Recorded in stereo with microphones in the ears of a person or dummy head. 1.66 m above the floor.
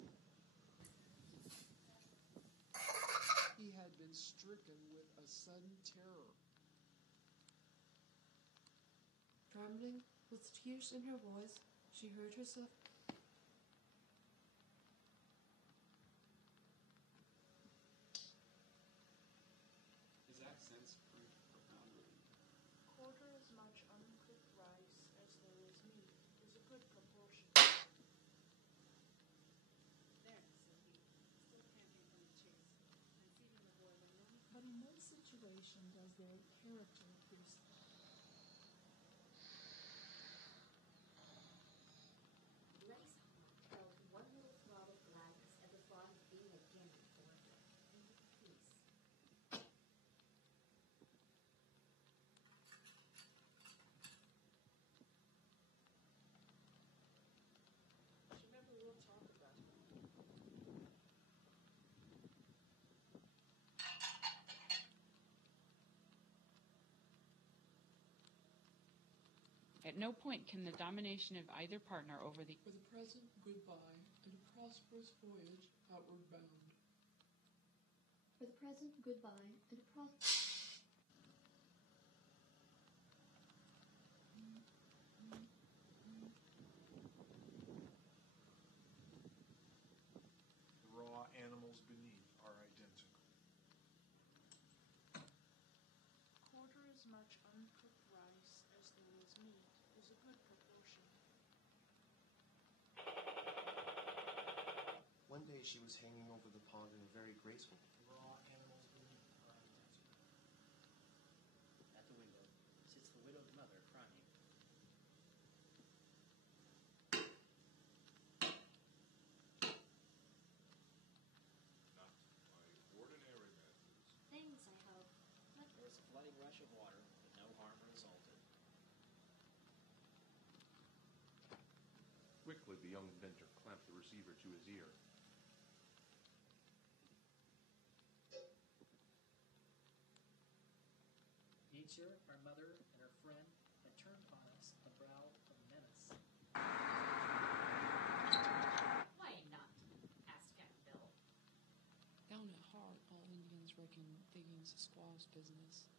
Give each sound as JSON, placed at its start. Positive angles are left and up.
{"t": 0.8, "sound": "laughter", "side_deg": -30, "distance_m": 5.5}
{"t": 3.6, "sound": "a woman speaking", "side_deg": -25, "distance_m": 1.1}
{"t": 9.5, "sound": "a woman speaking", "side_deg": -50, "distance_m": 1.7}
{"t": 12.8, "sound": "a crack", "side_deg": 20, "distance_m": 0.9}
{"t": 18.1, "sound": "cutlery clinking", "side_deg": 35, "distance_m": 1.4}
{"t": 20.3, "sound": "a man speaking", "side_deg": -35, "distance_m": 3.5}
{"t": 22.8, "sound": "a woman speaking", "side_deg": 15, "distance_m": 3.0}
{"t": 27.6, "sound": "a clap", "side_deg": -55, "distance_m": 0.8}
{"t": 30.2, "sound": "a woman speaking", "side_deg": -60, "distance_m": 4.5}
{"t": 34.5, "sound": "a woman speaking", "side_deg": 25, "distance_m": 1.9}
{"t": 37.6, "sound": "snoring", "side_deg": -70, "distance_m": 4.5}
{"t": 42.8, "sound": "a woman speaking", "side_deg": -75, "distance_m": 5.5}
{"t": 49.5, "sound": "a pop", "side_deg": 10, "distance_m": 0.8}
{"t": 52.5, "sound": "a dropped coin", "side_deg": -35, "distance_m": 2.5}
{"t": 58.4, "sound": "a woman speaking", "side_deg": -75, "distance_m": 6.5}
{"t": 63.8, "sound": "dishes clattering", "side_deg": -60, "distance_m": 7.5}
{"t": 69.8, "sound": "a woman speaking", "side_deg": -10, "distance_m": 0.7}
{"t": 72.7, "sound": "a woman speaking", "side_deg": -70, "distance_m": 4.0}
{"t": 78.4, "sound": "a woman speaking", "side_deg": -5, "distance_m": 3.0}
{"t": 80.2, "sound": "breaking glass", "side_deg": -20, "distance_m": 4.0}
{"t": 84.3, "sound": "a phone buzzing", "side_deg": -70, "distance_m": 2.5}
{"t": 90.8, "sound": "a man speaking", "side_deg": 0, "distance_m": 2.5}
{"t": 94.1, "sound": "a sliding door", "side_deg": 55, "distance_m": 1.8}
{"t": 96.3, "sound": "a woman speaking", "side_deg": 70, "distance_m": 1.5}
{"t": 103.0, "sound": "a gunshot", "side_deg": 0, "distance_m": 3.5}
{"t": 105.3, "sound": "a man speaking", "side_deg": 25, "distance_m": 1.7}
{"t": 108.0, "sound": "a man speaking", "side_deg": -45, "distance_m": 5.0}
{"t": 111.9, "sound": "a man speaking", "side_deg": -60, "distance_m": 4.0}
{"t": 117.1, "sound": "hammering", "side_deg": -70, "distance_m": 6.0}
{"t": 121.9, "sound": "a man speaking", "side_deg": -80, "distance_m": 3.0}
{"t": 124.3, "sound": "a woman speaking", "side_deg": -40, "distance_m": 4.5}
{"t": 125.8, "sound": "a man speaking", "side_deg": -60, "distance_m": 2.5}
{"t": 132.5, "sound": "a man speaking", "side_deg": -5, "distance_m": 1.1}
{"t": 138.3, "sound": "a cowbell", "side_deg": -55, "distance_m": 5.5}
{"t": 141.7, "sound": "a man speaking", "side_deg": 80, "distance_m": 1.3}
{"t": 146.6, "sound": "a doorbell", "side_deg": 60, "distance_m": 0.6}
{"t": 149.1, "sound": "a woman speaking", "side_deg": -75, "distance_m": 5.5}
{"t": 152.3, "sound": "a woman speaking", "side_deg": -45, "distance_m": 0.9}